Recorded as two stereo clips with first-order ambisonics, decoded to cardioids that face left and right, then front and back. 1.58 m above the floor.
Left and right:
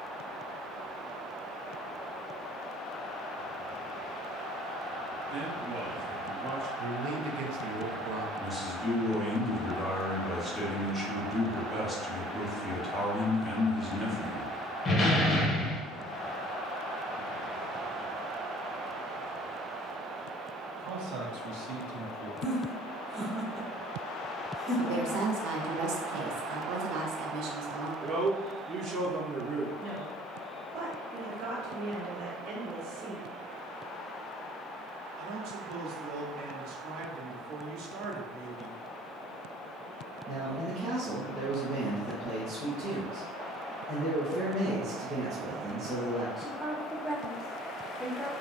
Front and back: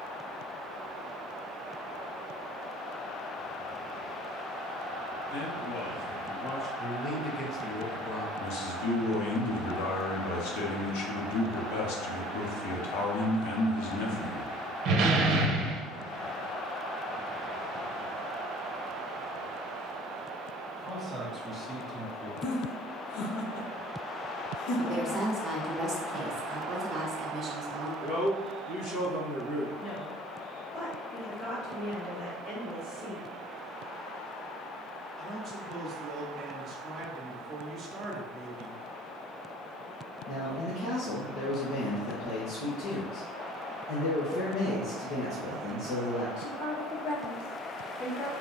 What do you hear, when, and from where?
5.3 s a man speaking: 40° right, 1.8 m; by 6.7 s 70° right, 1.8 m
6.8 s a man speaking: 65° right, 0.8 m
8.4 s a man speaking: straight ahead, 1.3 m
14.8 s a door slam: 155° left, 0.7 m
20.8 s a man speaking: 90° right, 1.1 m
22.4 s laughter: 15° right, 0.9 m
24.8 s a woman speaking: 110° right, 1.0 m
28.0 s a man speaking: 35° right, 1.6 m
29.8 s a woman speaking: 55° right, 1.8 m
35.2 s a man speaking: 115° right, 1.2 m
40.3 s a man speaking: 25° right, 1.3 m
46.4 s a woman speaking: 5° left, 1.3 m